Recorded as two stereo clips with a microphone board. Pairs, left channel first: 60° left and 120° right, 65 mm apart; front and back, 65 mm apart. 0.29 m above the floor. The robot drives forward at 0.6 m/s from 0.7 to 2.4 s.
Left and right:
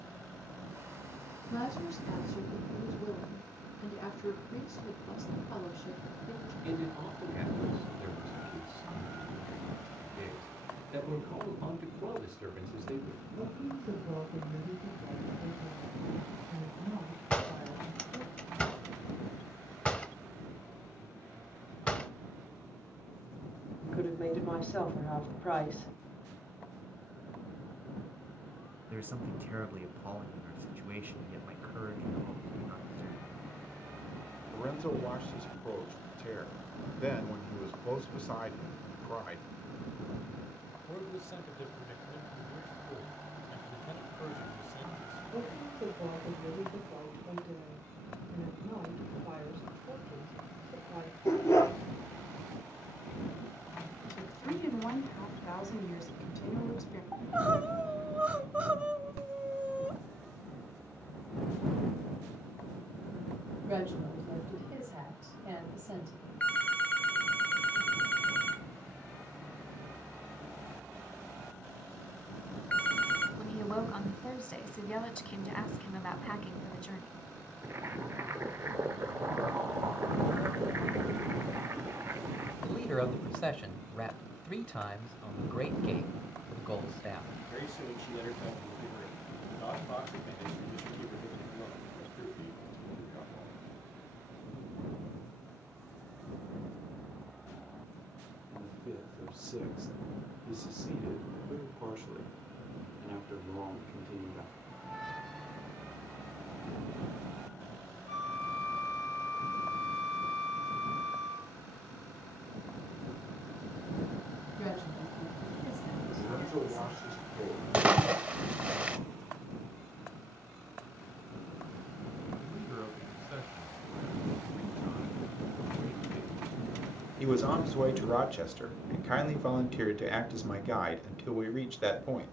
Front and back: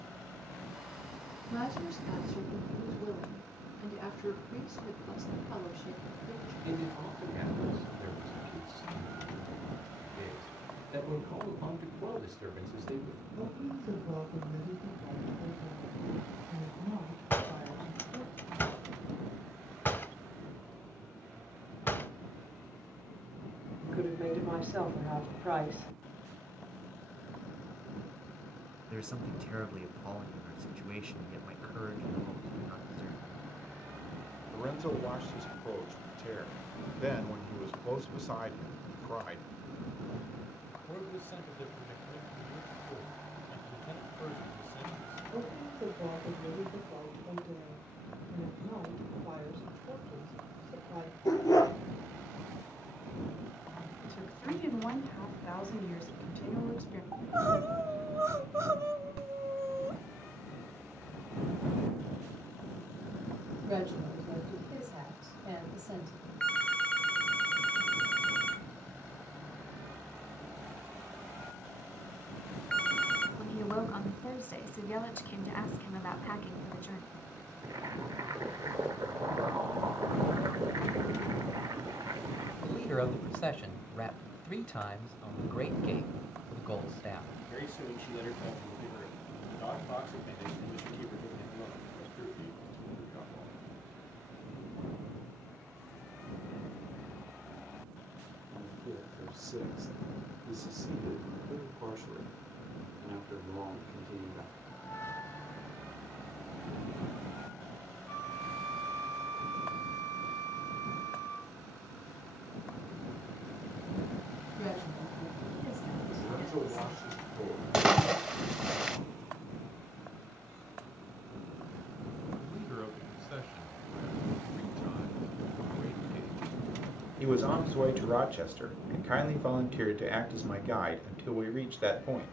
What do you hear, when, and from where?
1.5 s a woman speaking: 75° left, 2.5 m; by 6.5 s 90° left, 2.5 m
6.6 s a man speaking: 175° left, 4 m
13.4 s a woman speaking: straight behind, 5.5 m
17.3 s a door slam: 5° left, 0.7 m
23.8 s a woman speaking: 125° left, 2 m
28.9 s a man speaking: 125° right, 1.1 m
34.5 s a man speaking: 95° left, 0.9 m
40.9 s a man speaking: 50° left, 1.2 m
45.3 s a woman speaking: straight behind, 5 m
51.2 s a dog barking: 20° left, 1.9 m
54.0 s a woman speaking: 65° left, 1.7 m
57.1 s crying: straight behind, 0.8 m
63.7 s a woman speaking: 170° right, 6 m
66.4 s a phone ringing: 55° left, 0.8 m
73.4 s a woman speaking: 15° left, 1.1 m
77.6 s boiling: 170° right, 0.9 m
82.6 s a man speaking: 45° left, 0.9 m
87.5 s a man speaking: 60° left, 2.5 m
92.0 s a man speaking: 45° left, 3.5 m
98.5 s a man speaking: 170° left, 3.5 m
104.7 s a squeak: 30° right, 0.5 m
108.1 s a flute: 50° left, 2.5 m
114.6 s a woman speaking: 45° left, 4.5 m
116.2 s a man speaking: 175° right, 5 m
117.7 s a splash: 125° right, 0.7 m
122.4 s a man speaking: 135° right, 1.6 m
127.2 s a man speaking: 140° left, 1.4 m